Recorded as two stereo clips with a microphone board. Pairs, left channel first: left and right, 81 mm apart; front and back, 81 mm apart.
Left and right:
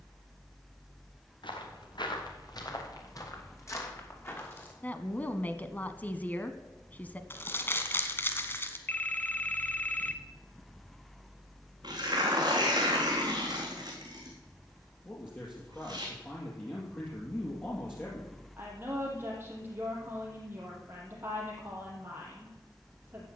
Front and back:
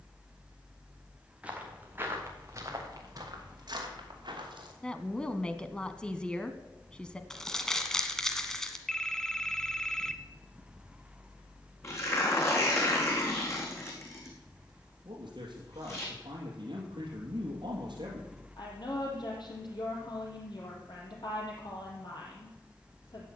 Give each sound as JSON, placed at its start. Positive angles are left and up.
{"t": 1.4, "sound": "footsteps", "azimuth_deg": 105, "distance_m": 4.0}
{"t": 4.8, "sound": "a woman speaking", "azimuth_deg": 60, "distance_m": 1.1}
{"t": 7.3, "sound": "crumpling", "azimuth_deg": 75, "distance_m": 1.5}
{"t": 8.9, "sound": "a phone ringing", "azimuth_deg": 75, "distance_m": 0.9}
{"t": 11.8, "sound": "tearing paper", "azimuth_deg": -55, "distance_m": 4.5}
{"t": 15.1, "sound": "a man speaking", "azimuth_deg": 155, "distance_m": 3.5}
{"t": 18.6, "sound": "a woman speaking", "azimuth_deg": -25, "distance_m": 6.0}